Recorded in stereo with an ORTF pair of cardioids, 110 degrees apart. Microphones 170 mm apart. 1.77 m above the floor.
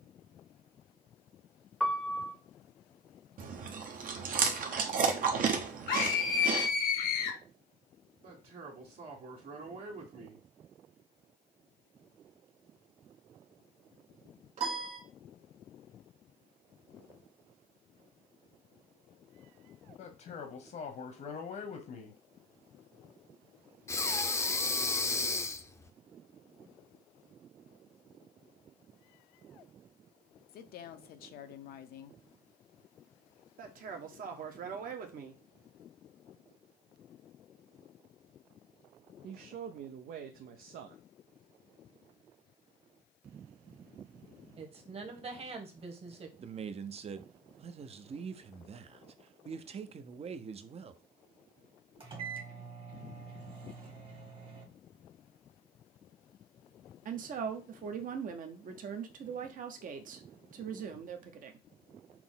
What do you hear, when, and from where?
1.8 s a piano: straight ahead, 0.7 m
3.4 s chewing: 55° right, 0.9 m
5.9 s a scream: 60° left, 1.3 m
8.2 s a man speaking: 50° right, 1.8 m
14.6 s a piano: 45° right, 1.7 m
20.0 s a man speaking: 55° left, 1.1 m
23.9 s breathing: 15° left, 0.6 m
30.5 s a woman speaking: 65° left, 0.7 m
33.6 s a man speaking: 60° right, 1.1 m
39.2 s a man speaking: 65° right, 0.5 m
44.6 s a woman speaking: 40° right, 1.2 m
46.4 s a man speaking: 35° right, 0.6 m
52.0 s a microwave: 30° right, 1.2 m
57.0 s a woman speaking: 55° right, 0.8 m